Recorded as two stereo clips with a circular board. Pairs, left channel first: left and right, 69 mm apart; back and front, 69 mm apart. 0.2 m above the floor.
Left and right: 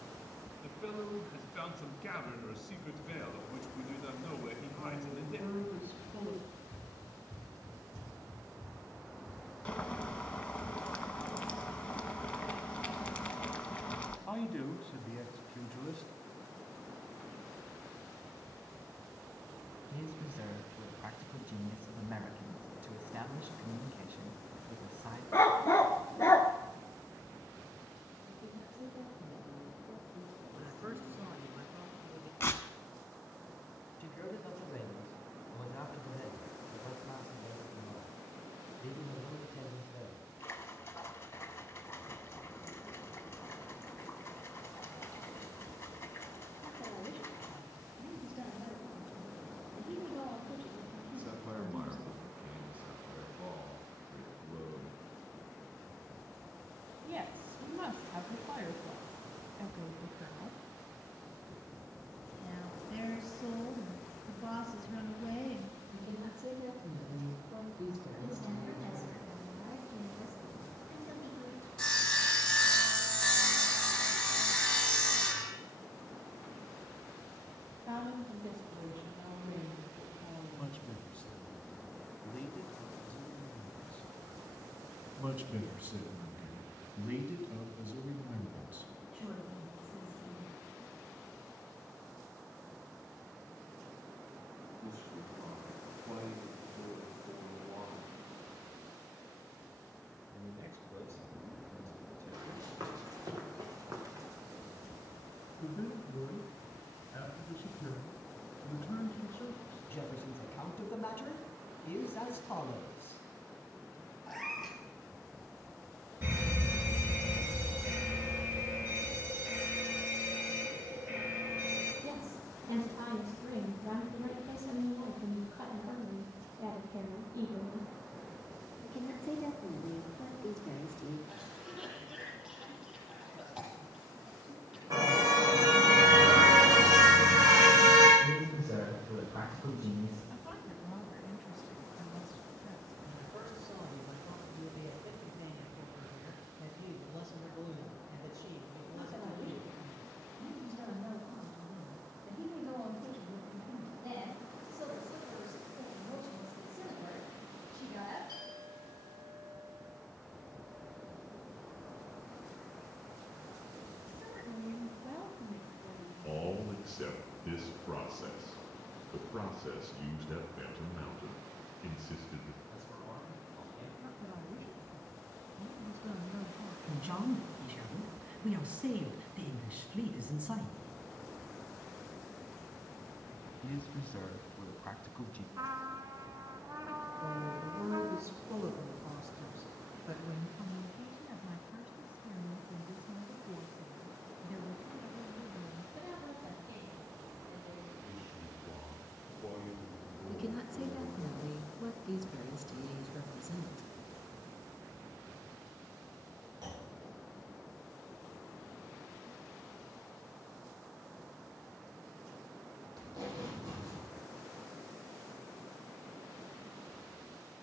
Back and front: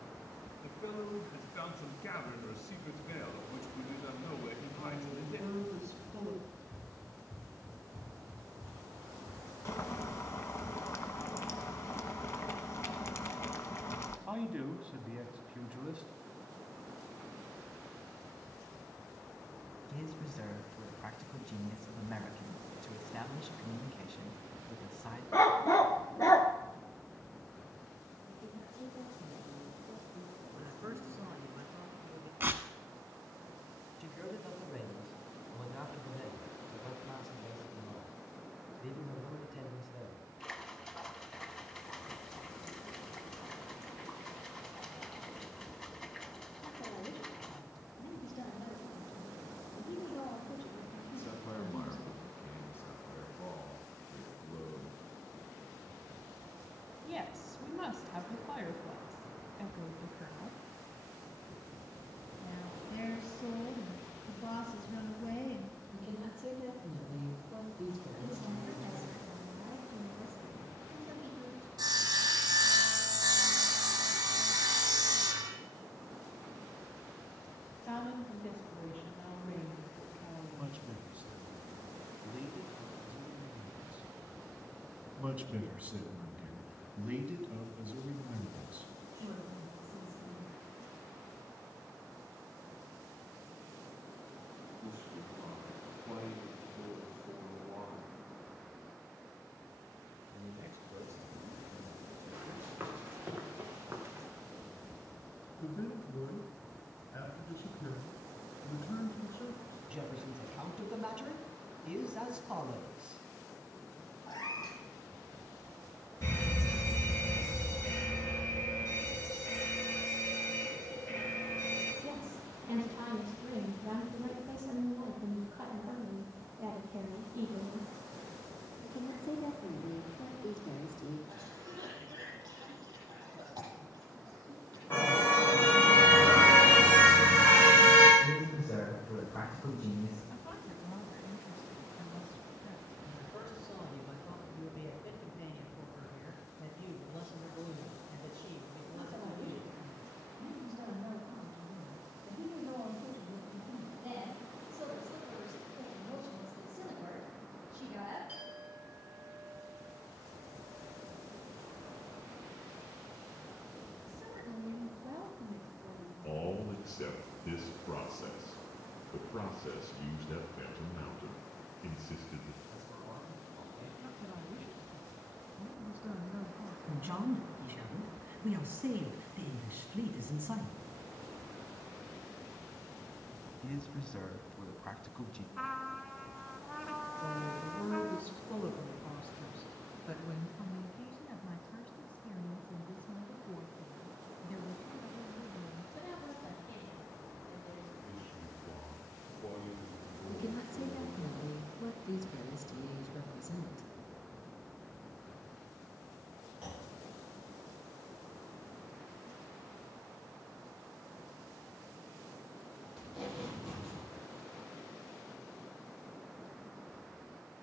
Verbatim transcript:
The fellow had found some cavern or secret veil of which we do not know where he hides in the depths. It's full of... I do, said the ex-pugilist. He is reserved for the practical genius of Americans to establish communication with a side... When I first saw you, I thought you would be... To girded up the rails, was after the day, the red glass and base of the law, leaving the lonely tables there. Sapphire marble became sapphire ball, with glow. Yes, we must have the fireflies, echoed the colonel. Now, they're sold, and the boss has run away. We cannot say definitely what these fairies do. The professor is at a large university until he moves. Common from desperation, I'll reign before power. Much better said, my dear. Lead it up as a remembrance. Much better said, my dear. Lead it up as a remembrance. Surely, sincere. whispered Ron, quieting the boy for a while. Any next butts on the defensive detective? The build would, after disappearing, return to the surface. Jefferson's account of the matter is as follows. Yes, and tie a string round the right place on your leg when you cut an artery, added Harold eagerly. We cannot say definitely what these fairies do. He is reserved for the practical genius. I find it rather interesting, I must confess. When I first saw you, I thought you would be a fit companion for her here, that you would lessen her gloom, and that she would be pleasant to you. He means done no harm to me, and he may go on pushing with impunity. Then, Silver Slippers looking motionlessly similar, she got up. Certainly, welcome explain. All except this process. The process used at Phantom Mountain, insisted. As for harm, I'll hand. Not that I wish it to come out. Blood was done no harm. John, he shouted, we are saved. The English fleet is in sight. He is reserved for the practical genius. Oh, the world is full of impostors. But when... On the occasion of my first experience in this mode of warfare, there were two other little boys. Put out both the hands, said there's... Issue Quan, quieting the boy. We cannot say definitely what these various deities represent.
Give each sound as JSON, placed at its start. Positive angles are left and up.
{"t": 0.6, "sound": "a man speaking", "azimuth_deg": 180, "distance_m": 2.0}
{"t": 4.8, "sound": "a woman speaking", "azimuth_deg": -35, "distance_m": 2.5}
{"t": 6.4, "sound": "running footsteps", "azimuth_deg": -90, "distance_m": 5.0}
{"t": 9.7, "sound": "boiling", "azimuth_deg": 155, "distance_m": 0.9}
{"t": 14.3, "sound": "a man speaking", "azimuth_deg": 35, "distance_m": 1.1}
{"t": 19.9, "sound": "a man speaking", "azimuth_deg": -110, "distance_m": 1.3}
{"t": 25.3, "sound": "a dog barking", "azimuth_deg": 140, "distance_m": 1.2}
{"t": 28.3, "sound": "a woman speaking", "azimuth_deg": -100, "distance_m": 5.5}
{"t": 30.5, "sound": "a man speaking", "azimuth_deg": -40, "distance_m": 1.7}
{"t": 32.4, "sound": "tearing paper", "azimuth_deg": 45, "distance_m": 0.7}
{"t": 34.0, "sound": "a man speaking", "azimuth_deg": 100, "distance_m": 1.7}
{"t": 40.4, "sound": "a splash", "azimuth_deg": 105, "distance_m": 0.8}
{"t": 46.6, "sound": "a woman speaking", "azimuth_deg": -160, "distance_m": 4.0}
{"t": 51.1, "sound": "a man speaking", "azimuth_deg": -145, "distance_m": 1.7}
{"t": 57.0, "sound": "a woman speaking", "azimuth_deg": -85, "distance_m": 1.1}
{"t": 62.4, "sound": "a woman speaking", "azimuth_deg": 180, "distance_m": 3.0}
{"t": 65.9, "sound": "a woman speaking", "azimuth_deg": -80, "distance_m": 4.5}
{"t": 68.2, "sound": "a woman speaking", "azimuth_deg": -55, "distance_m": 3.0}
{"t": 71.8, "sound": "sawing", "azimuth_deg": 10, "distance_m": 1.8}
{"t": 77.9, "sound": "a woman speaking", "azimuth_deg": -120, "distance_m": 4.5}
{"t": 80.5, "sound": "a man speaking", "azimuth_deg": 40, "distance_m": 1.1}
{"t": 85.2, "sound": "a man speaking", "azimuth_deg": -55, "distance_m": 1.5}
{"t": 89.1, "sound": "a woman speaking", "azimuth_deg": -25, "distance_m": 6.0}
{"t": 94.8, "sound": "a man speaking", "azimuth_deg": -65, "distance_m": 9.5}
{"t": 100.3, "sound": "a man speaking", "azimuth_deg": -50, "distance_m": 3.0}
{"t": 102.3, "sound": "running footsteps", "azimuth_deg": -70, "distance_m": 6.0}
{"t": 105.6, "sound": "a man speaking", "azimuth_deg": 135, "distance_m": 2.0}
{"t": 109.9, "sound": "a man speaking", "azimuth_deg": 65, "distance_m": 1.6}
{"t": 114.3, "sound": "a cat meowing", "azimuth_deg": 180, "distance_m": 2.5}
{"t": 116.2, "sound": "a fire alarm", "azimuth_deg": -140, "distance_m": 5.0}
{"t": 122.0, "sound": "a woman speaking", "azimuth_deg": -60, "distance_m": 5.0}
{"t": 128.8, "sound": "a woman speaking", "azimuth_deg": 165, "distance_m": 3.0}
{"t": 131.3, "sound": "a cough", "azimuth_deg": -15, "distance_m": 7.0}
{"t": 134.9, "sound": "a car horn", "azimuth_deg": -120, "distance_m": 5.5}
{"t": 138.2, "sound": "a man speaking", "azimuth_deg": -130, "distance_m": 8.5}
{"t": 140.3, "sound": "a woman speaking", "azimuth_deg": -175, "distance_m": 1.3}
{"t": 143.0, "sound": "a man speaking", "azimuth_deg": -130, "distance_m": 4.5}
{"t": 148.9, "sound": "a woman speaking", "azimuth_deg": -40, "distance_m": 7.0}
{"t": 154.0, "sound": "a woman speaking", "azimuth_deg": -70, "distance_m": 8.5}
{"t": 158.3, "sound": "a clink", "azimuth_deg": -70, "distance_m": 4.5}
{"t": 164.1, "sound": "a woman speaking", "azimuth_deg": -30, "distance_m": 3.0}
{"t": 166.2, "sound": "a man speaking", "azimuth_deg": -170, "distance_m": 1.9}
{"t": 172.7, "sound": "a man speaking", "azimuth_deg": -40, "distance_m": 6.5}
{"t": 174.0, "sound": "a woman speaking", "azimuth_deg": -60, "distance_m": 1.9}
{"t": 176.9, "sound": "a man speaking", "azimuth_deg": -35, "distance_m": 1.7}
{"t": 183.6, "sound": "a man speaking", "azimuth_deg": 125, "distance_m": 1.1}
{"t": 185.6, "sound": "a trumpet", "azimuth_deg": -95, "distance_m": 0.8}
{"t": 187.2, "sound": "a woman speaking", "azimuth_deg": -120, "distance_m": 2.5}
{"t": 190.6, "sound": "a woman speaking", "azimuth_deg": -135, "distance_m": 1.1}
{"t": 195.9, "sound": "a woman speaking", "azimuth_deg": -125, "distance_m": 8.5}
{"t": 198.0, "sound": "a man speaking", "azimuth_deg": -165, "distance_m": 4.0}
{"t": 200.3, "sound": "a woman speaking", "azimuth_deg": -175, "distance_m": 1.9}
{"t": 206.6, "sound": "a clunk", "azimuth_deg": -75, "distance_m": 10.0}
{"t": 213.0, "sound": "tape being pulled", "azimuth_deg": -85, "distance_m": 7.5}